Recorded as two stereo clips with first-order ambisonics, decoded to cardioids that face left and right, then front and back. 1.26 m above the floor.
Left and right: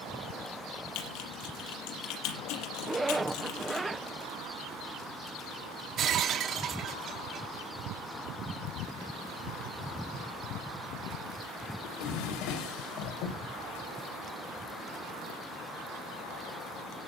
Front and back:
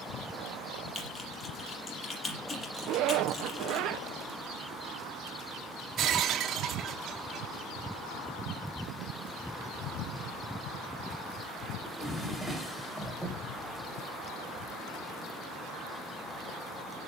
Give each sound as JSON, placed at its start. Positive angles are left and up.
{"t": 0.9, "sound": "typing on a keyboard", "azimuth_deg": 70, "distance_m": 6.5}
{"t": 2.8, "sound": "a zipper", "azimuth_deg": -170, "distance_m": 0.9}
{"t": 6.0, "sound": "breaking glass", "azimuth_deg": -140, "distance_m": 1.1}
{"t": 11.8, "sound": "a drawer", "azimuth_deg": 85, "distance_m": 2.5}